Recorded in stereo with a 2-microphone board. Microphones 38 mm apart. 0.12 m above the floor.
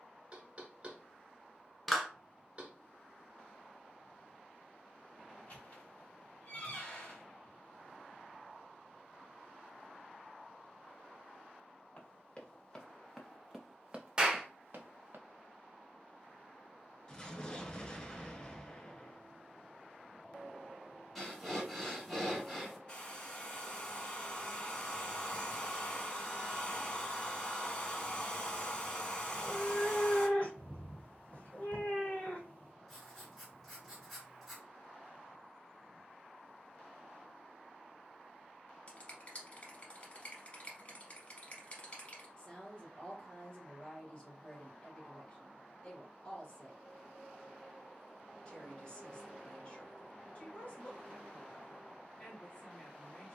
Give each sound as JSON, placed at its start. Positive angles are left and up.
{"t": 0.3, "sound": "knocking", "side_deg": -30, "distance_m": 0.9}
{"t": 1.9, "sound": "a clap", "side_deg": 5, "distance_m": 0.8}
{"t": 5.3, "sound": "a squeak", "side_deg": 45, "distance_m": 1.6}
{"t": 12.0, "sound": "running footsteps", "side_deg": 30, "distance_m": 1.3}
{"t": 14.2, "sound": "a clap", "side_deg": -20, "distance_m": 1.0}
{"t": 17.1, "sound": "an explosion", "side_deg": 20, "distance_m": 0.7}
{"t": 21.1, "sound": "breathing", "side_deg": 5, "distance_m": 1.1}
{"t": 22.9, "sound": "a hair dryer", "side_deg": 25, "distance_m": 1.2}
{"t": 29.3, "sound": "a cat meowing", "side_deg": 40, "distance_m": 1.5}
{"t": 32.9, "sound": "writing", "side_deg": 0, "distance_m": 1.9}
{"t": 38.9, "sound": "a finger snap", "side_deg": 35, "distance_m": 1.3}
{"t": 42.4, "sound": "a woman speaking", "side_deg": 25, "distance_m": 1.8}
{"t": 48.5, "sound": "a woman speaking", "side_deg": 20, "distance_m": 1.9}
{"t": 50.4, "sound": "a woman speaking", "side_deg": 35, "distance_m": 1.8}